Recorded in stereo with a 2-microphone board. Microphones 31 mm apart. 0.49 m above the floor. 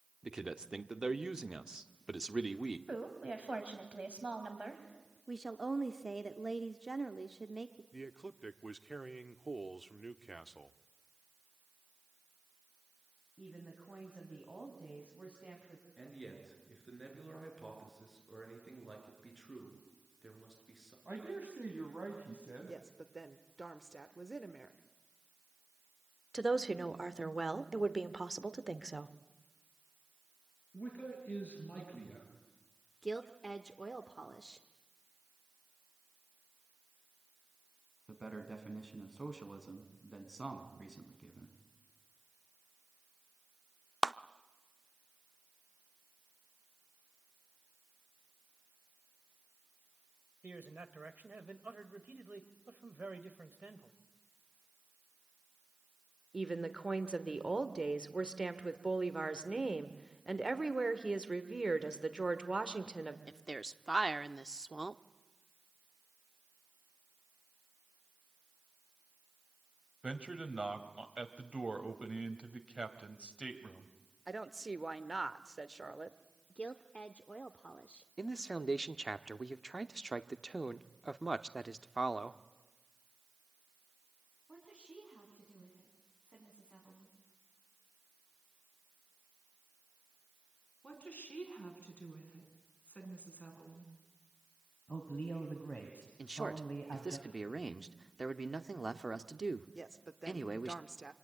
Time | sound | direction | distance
0.2 | a man speaking | 25° right (ahead or behind) | 1.2 m
2.9 | a woman speaking | 45° right (ahead or behind) | 3 m
5.3 | a woman speaking | 20° right (ahead or behind) | 1.0 m
7.9 | a man speaking | 5° right (ahead or behind) | 0.9 m
13.4 | a woman speaking | 50° right (ahead or behind) | 4 m
16.0 | a man speaking | 10° left (ahead or behind) | 7 m
21.1 | a man speaking | 65° right (ahead or behind) | 4 m
22.7 | a woman speaking | centre (ahead or behind) | 1.1 m
26.3 | a woman speaking | 25° right (ahead or behind) | 1.2 m
30.7 | a man speaking | 45° left (ahead or behind) | 8.5 m
33.0 | a woman speaking | 10° left (ahead or behind) | 1.2 m
38.1 | a man speaking | 20° right (ahead or behind) | 4 m
44.0 | a clap | 15° right (ahead or behind) | 0.5 m
50.4 | a man speaking | 65° right (ahead or behind) | 2 m
56.3 | a woman speaking | 30° right (ahead or behind) | 1.5 m
63.3 | a woman speaking | 20° left (ahead or behind) | 0.7 m
70.0 | a man speaking | 40° right (ahead or behind) | 2.5 m
74.3 | a woman speaking | 5° right (ahead or behind) | 1.2 m
76.5 | a woman speaking | 45° left (ahead or behind) | 0.9 m
78.2 | a man speaking | 20° left (ahead or behind) | 0.8 m
84.5 | a woman speaking | 55° right (ahead or behind) | 5.5 m
90.8 | a woman speaking | 45° left (ahead or behind) | 6.5 m
94.9 | a man speaking | 55° left (ahead or behind) | 3 m
96.2 | a man speaking | 25° right (ahead or behind) | 1.1 m
99.8 | a woman speaking | 20° right (ahead or behind) | 1.1 m